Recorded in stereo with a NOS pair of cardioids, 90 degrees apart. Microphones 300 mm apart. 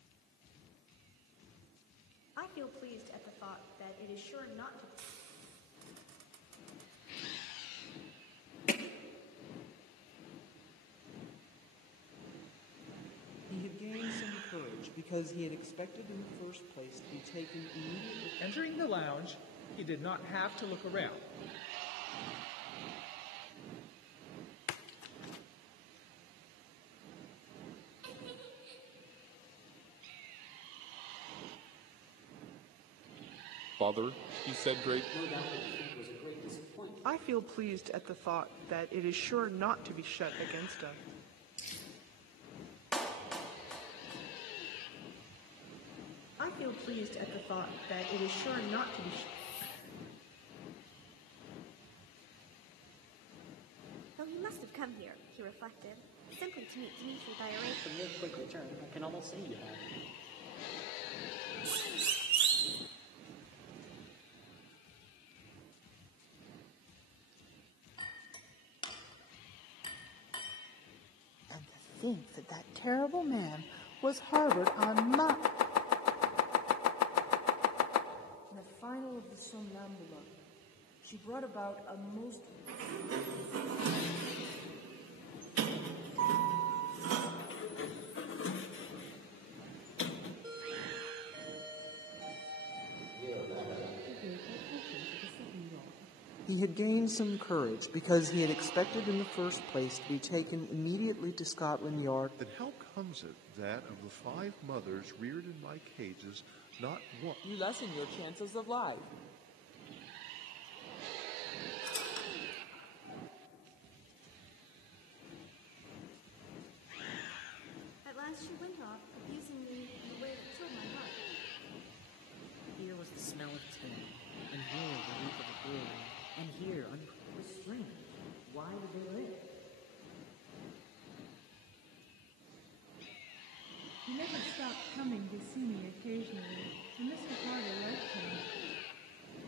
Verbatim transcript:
I feel pleased at the thought that it is sure not to... He had gained some courage because he had expected in the first place to be taken immediately. Entering the lounge, he did not have to look around. Father, he said great. No doubt the defeat was a great disappointment. I feel pleased at the thought that it is sure not to be shut against us. I feel pleased at the thought that it is sure not to be shut. Though he must have come here, he reflected, simply to meet Dimitri by a race. From your quick return, I can almost say you have. Think that that terrible man was harbored on my... In the final of the Somnambula, she brought about a most... He had gained some courage because he had expected in the first place to be taken immediately to Scotland Yard. Then how comes it that of the five mothers reared in my cages, not one... You lessen your chances of life. At last she went off, abusing me in a way that chilled my heart. Here was the smell of tin, and here the reek of a brewery. And here, it was strange. Why would they live? He never stopped coming to see me occasionally, and Mister Carter liked him.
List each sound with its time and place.
2.4 s a woman speaking: 60° left, 1.5 m; by 4.9 s 65° left, 3 m
5.0 s frying: 65° right, 3.5 m
8.7 s hammering: 25° left, 2 m
13.5 s a woman speaking: 20° left, 2 m
18.4 s a woman speaking: 40° left, 1.4 m
24.7 s a splash: 65° left, 0.8 m
28.0 s a giggle: 55° right, 4 m
33.8 s a man speaking: 20° right, 0.6 m
35.1 s a man speaking: 15° left, 4.5 m
37.0 s a woman speaking: 65° right, 0.7 m
41.6 s crumpling: 25° left, 4 m
42.9 s a clap: straight ahead, 3.5 m
46.4 s a woman speaking: 40° left, 2 m
49.4 s a whoosh: 70° left, 7 m
54.2 s a woman speaking: 60° right, 1.1 m
57.9 s a man speaking: 5° right, 3.5 m
61.6 s a siren: 65° right, 5 m
68.0 s a clink: 15° left, 3.5 m
71.5 s a woman speaking: 15° left, 0.6 m
74.3 s chopping: 60° left, 1.5 m
78.5 s a woman speaking: 10° left, 3 m
82.7 s a sliding door: 55° right, 3.5 m
87.4 s a sliding door: 45° left, 1.6 m
90.4 s a doorbell: 15° right, 7.5 m
94.0 s a woman speaking: 35° right, 1.9 m
96.5 s a woman speaking: 10° left, 0.8 m
102.4 s a man speaking: 40° right, 0.7 m
107.4 s a woman speaking: 15° left, 0.9 m
111.8 s a squeak: 60° left, 3.5 m
118.0 s a woman speaking: 45° left, 1.9 m
122.8 s a man speaking: 45° left, 1.1 m
127.2 s a man speaking: 65° left, 2 m
134.1 s a woman speaking: 40° right, 1.9 m